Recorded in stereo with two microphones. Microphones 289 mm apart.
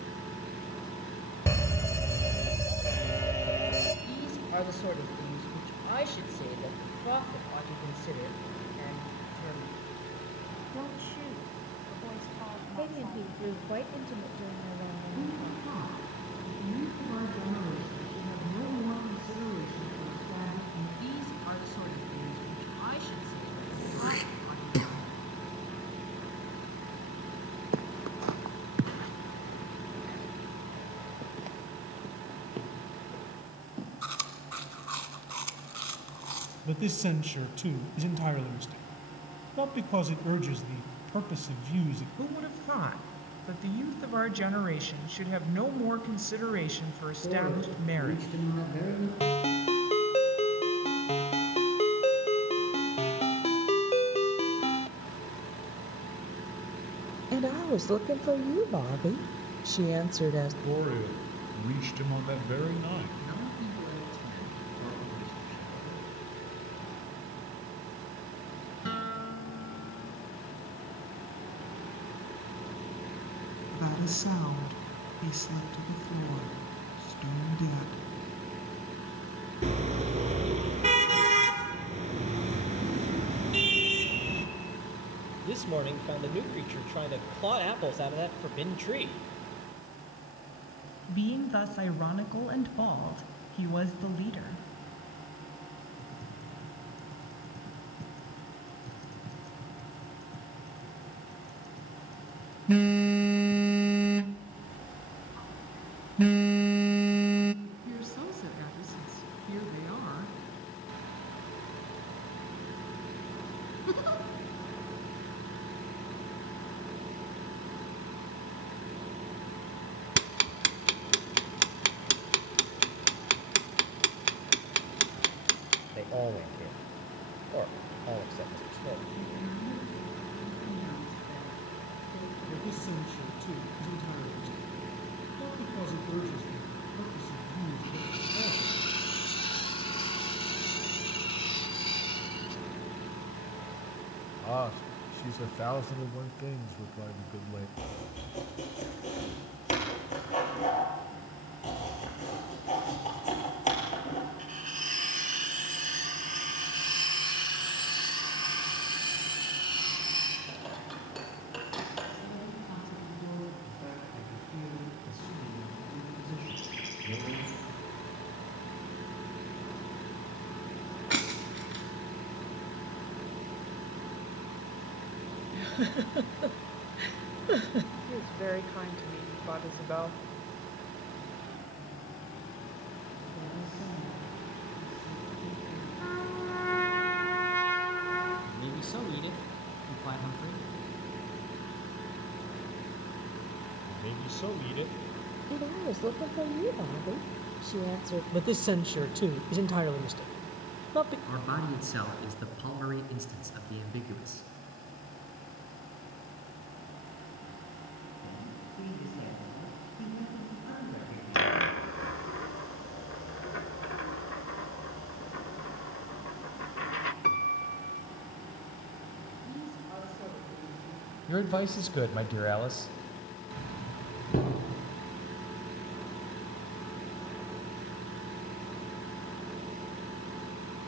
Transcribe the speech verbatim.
These are the sort of things which I should say that the Prophet ought to consider and determine. Don't shoot, the boy's calling him Katie and Pete grew quite intimate during their one-on-one talk. The youth of our generation should have no more consideration for establishing. These are the sort of things which I should say that the Prophet ought to consider. But this censure, too, is entirely mistaken. Not because it urges the purposive views. Who would have thought that the youth of our generation should have no more consideration for established marriage? And I was looking for you, Bobby, she answered as Gloria reached him on that very night. Nine people out of ten are honest, Charlotte. Without a sound, he slipped to the floor, stone dead. This morning found the new creature trying to claw apples out of that forbidden tree. Being thus ironical and bald, he was the leader. Here so, said Athos, since here they are. They all went in. Or all except Mister Smith. And I hereby pronounce that. But this censure, too, is entirely mistaken. Not because it urges the purposive views of the Prophet. Ah, she's a thousand and one things, replied the good lady. He is very kind to me, thought Isabel. Without a sound, he slipped to the floor. Maybe so, Edith, replied Humphrey. Maybe so, Edith. And I was looking for you, Bobby, she answered. But this censure, too, is entirely mistaken. Not be- Our body itself is the palmary instance of the ambiguous. Then, freeing his head somewhat, he went into unrecognizable. These are the sort of things which... Your advice is good, my dear Alice.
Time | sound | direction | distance
1.5 | a fire alarm | 10° left (ahead or behind) | 2.5 m
4.0 | a man speaking | 35° left (ahead or behind) | 1.5 m
10.7 | a woman speaking | 10° right (ahead or behind) | 2 m
12.8 | a woman speaking | 30° right (ahead or behind) | 1.1 m
15.2 | a woman speaking | 15° right (ahead or behind) | 4.5 m
21.0 | a man speaking | 55° left (ahead or behind) | 1.9 m
23.7 | throat clearing | 50° left (ahead or behind) | 2 m
27.7 | footsteps | 45° right (ahead or behind) | 0.8 m
34.0 | chewing | 70° right (ahead or behind) | 1.8 m
36.6 | a man speaking | 25° right (ahead or behind) | 1.5 m
42.2 | a woman speaking | 45° right (ahead or behind) | 1.5 m
47.2 | a man speaking | 35° left (ahead or behind) | 5.5 m
49.2 | a ringtone | 20° left (ahead or behind) | 0.6 m
57.3 | a woman speaking | 15° right (ahead or behind) | 1.0 m
60.6 | a man speaking | 35° right (ahead or behind) | 1.8 m
63.2 | a man speaking | 60° right (ahead or behind) | 4 m
68.8 | a guitar | 55° left (ahead or behind) | 3 m
73.7 | a woman speaking | 65° left (ahead or behind) | 1.9 m
79.6 | a car horn | 25° right (ahead or behind) | 2.5 m
85.5 | a man speaking | 25° right (ahead or behind) | 1.4 m
91.1 | a woman speaking | 50° left (ahead or behind) | 1.5 m
96.0 | typing on a keyboard | 35° right (ahead or behind) | 3.5 m
102.7 | a phone buzzing | 5° right (ahead or behind) | 0.5 m
107.6 | a woman speaking | 45° right (ahead or behind) | 2.5 m
113.9 | a giggle | 85° left | 2.0 m
120.2 | ticking | 40° right (ahead or behind) | 0.6 m
126.0 | a man speaking | 30° right (ahead or behind) | 1.3 m
129.2 | a woman speaking | 40° left (ahead or behind) | 5.5 m
132.5 | a man speaking | 20° left (ahead or behind) | 5 m
137.8 | cutlery clinking | 20° left (ahead or behind) | 0.7 m
144.4 | a man speaking | 10° left (ahead or behind) | 1.3 m
147.8 | chopping | 25° left (ahead or behind) | 7 m
154.4 | cutlery clinking | 25° right (ahead or behind) | 3 m
156.5 | cutlery clinking | 15° left (ahead or behind) | 4 m
160.5 | dishes clattering | centre (ahead or behind) | 8 m
162.1 | a woman speaking | 65° left (ahead or behind) | 7 m
163.6 | a man speaking | 5° right (ahead or behind) | 8.5 m
166.4 | a bird | 40° right (ahead or behind) | 8.5 m
171.1 | breaking glass | 40° right (ahead or behind) | 1.9 m
175.5 | a giggle | 40° right (ahead or behind) | 0.6 m
178.1 | a woman speaking | 5° right (ahead or behind) | 1.3 m
183.3 | a woman speaking | 30° left (ahead or behind) | 6 m
186.0 | a trumpet | 10° left (ahead or behind) | 3 m
188.5 | a man speaking | 15° left (ahead or behind) | 2.5 m
193.9 | a man speaking | 20° left (ahead or behind) | 1.5 m
195.5 | a woman speaking | 15° right (ahead or behind) | 0.9 m
198.3 | a man speaking | 15° right (ahead or behind) | 0.9 m
201.3 | a man speaking | 50° right (ahead or behind) | 3.5 m
208.2 | a man speaking | 65° left (ahead or behind) | 8.5 m
211.3 | a dropped coin | 50° left (ahead or behind) | 0.7 m
217.2 | a piano | 35° left (ahead or behind) | 1.1 m
219.4 | a man speaking | 10° right (ahead or behind) | 9 m
221.3 | a man speaking | 15° left (ahead or behind) | 1.4 m
223.6 | a doorbell | 30° left (ahead or behind) | 5.5 m